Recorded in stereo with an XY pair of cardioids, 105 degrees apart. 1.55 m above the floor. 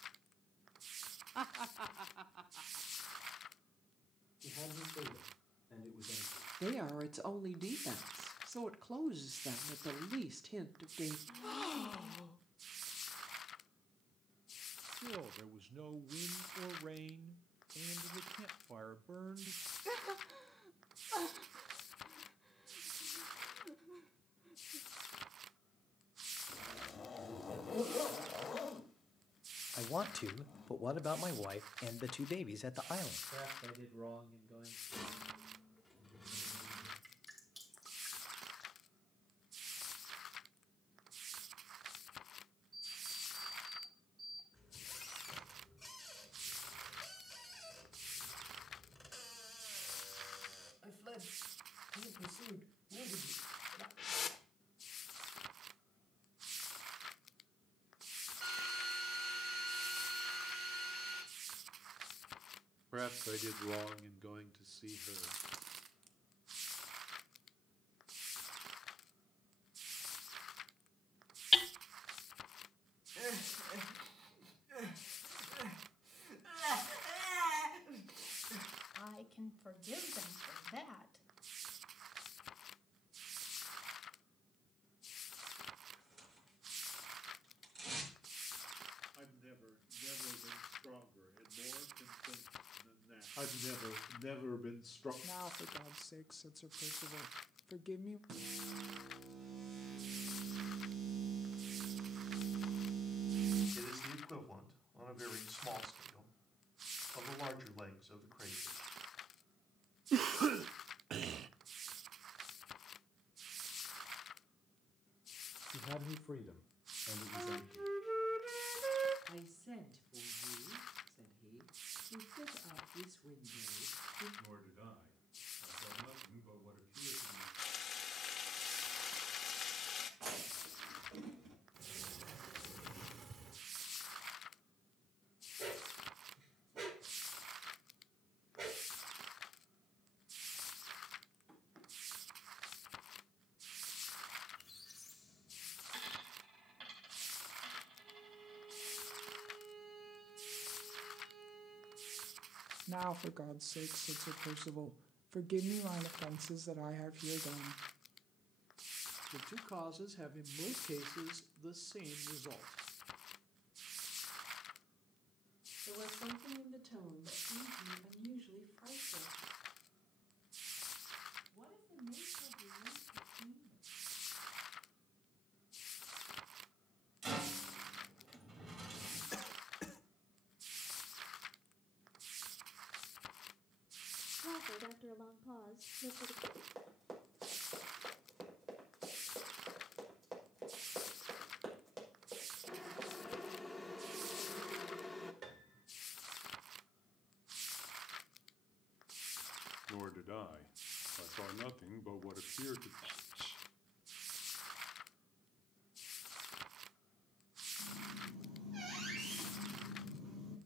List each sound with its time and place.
1.4 s laughter: 45° right, 0.5 m; by 3.1 s 55° right, 1.5 m
4.4 s a man speaking: 20° left, 2 m
6.6 s a woman speaking: 20° right, 0.8 m
11.3 s a gasp: 25° left, 0.7 m
15.0 s a man speaking: 45° right, 0.5 m
19.9 s a gasp: 10° right, 0.6 m
26.5 s a zipper: 40° left, 1.9 m
29.8 s a man speaking: 30° left, 0.6 m
33.3 s a man speaking: 35° right, 2.0 m
34.9 s a rattle: 5° left, 3.5 m
37.0 s dripping: 10° right, 5.5 m
42.7 s an alarm clock: 25° right, 7 m
44.5 s a squeak: straight ahead, 4.5 m
50.8 s a man speaking: 25° right, 4 m
54.0 s a whoosh: 50° left, 1.2 m
58.4 s a drill: 65° right, 7.5 m
62.9 s a man speaking: 30° right, 1.0 m
65.1 s a crack: 55° right, 1.0 m
71.5 s hammering: 20° left, 0.7 m
73.2 s crying: 45° right, 2 m
79.0 s a woman speaking: 15° left, 2 m
85.9 s tearing paper: 40° right, 6.5 m
89.2 s a man speaking: 20° right, 5.5 m
93.4 s a man speaking: 20° left, 1.4 m
95.2 s a woman speaking: 20° left, 0.7 m
98.3 s a microwave: 60° right, 8 m
103.8 s a man speaking: straight ahead, 3.5 m
110.1 s a cough: 60° right, 0.6 m
115.7 s a man speaking: 25° left, 1.2 m
117.3 s a flute: 15° right, 0.8 m
119.3 s a woman speaking: 25° right, 4.5 m
124.4 s a man speaking: 65° right, 6.5 m
127.6 s frying: 55° left, 1.3 m
130.2 s chewing: 60° right, 8.5 m
131.7 s a sliding door: 45° right, 0.9 m
135.6 s a dog barking: 55° right, 3.5 m
141.5 s tapping: 25° right, 5.5 m
144.5 s a squeak: 20° left, 1.6 m
145.9 s a dropped coin: 55° right, 6.5 m
148.0 s a violin: 35° right, 6 m
152.9 s a woman speaking: 55° right, 0.6 m
159.3 s a man speaking: 20° right, 0.9 m
165.9 s a woman speaking: 45° right, 4.5 m
171.5 s a woman speaking: 55° right, 2.5 m
177.2 s a rattle: 40° right, 3 m
179.3 s a cough: 25° left, 1.3 m
184.4 s a woman speaking: 5° right, 1.0 m
186.4 s running footsteps: 35° right, 5.5 m
192.7 s boiling: 10° left, 1.6 m
195.4 s a piano: 55° right, 1.8 m
199.9 s a man speaking: 60° left, 1.0 m
203.0 s whispering: 15° right, 4 m
207.8 s a squeak: 60° right, 7.5 m